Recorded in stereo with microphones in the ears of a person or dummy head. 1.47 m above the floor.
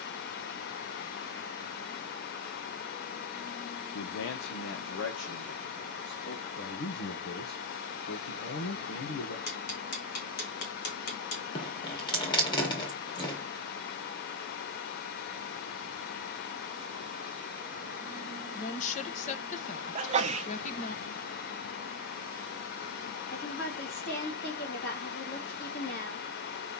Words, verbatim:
To advance in that direction, spoke by reason of this, both the element and the electric. One should accept the fact. Recognize. I can hardly stand thinking about how he looks even now.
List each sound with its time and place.
3.9 s a man speaking: 65° left (ahead or behind), 0.7 m; by 6.5 s 60° left (ahead or behind), 1.9 m
6.6 s a man speaking: 70° left (ahead or behind), 1.3 m
9.5 s ticking: 60° left (ahead or behind), 1.6 m
11.6 s dripping: 30° left (ahead or behind), 1.7 m
18.5 s a woman speaking: 40° left (ahead or behind), 1.2 m
19.9 s a sneeze: 30° right (ahead or behind), 1.0 m
23.3 s a woman speaking: 60° left (ahead or behind), 2 m